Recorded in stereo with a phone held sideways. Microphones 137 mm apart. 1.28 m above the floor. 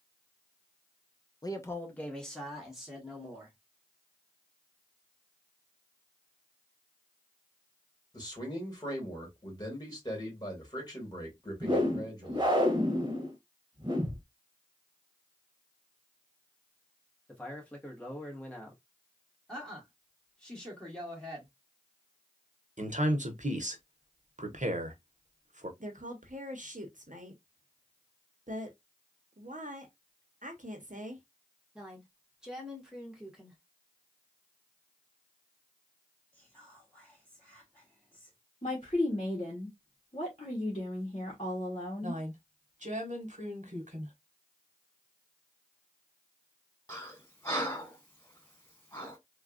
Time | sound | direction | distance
1.4 | a man speaking | 30° left (ahead or behind) | 0.6 m
8.1 | a man speaking | 30° left (ahead or behind) | 1.9 m
11.6 | a whoosh | 35° right (ahead or behind) | 0.7 m
17.3 | a man speaking | 10° left (ahead or behind) | 1.2 m
19.5 | a woman speaking | 5° left (ahead or behind) | 1.7 m
22.8 | a man speaking | 65° right (ahead or behind) | 0.8 m
25.8 | a woman speaking | 70° right (ahead or behind) | 0.8 m
31.8 | a woman speaking | 5° right (ahead or behind) | 1.4 m
36.3 | whispering | 10° left (ahead or behind) | 1.8 m
38.6 | a woman speaking | 45° left (ahead or behind) | 1.0 m
42.0 | a woman speaking | 65° right (ahead or behind) | 1.1 m
46.9 | breathing | 30° left (ahead or behind) | 1.4 m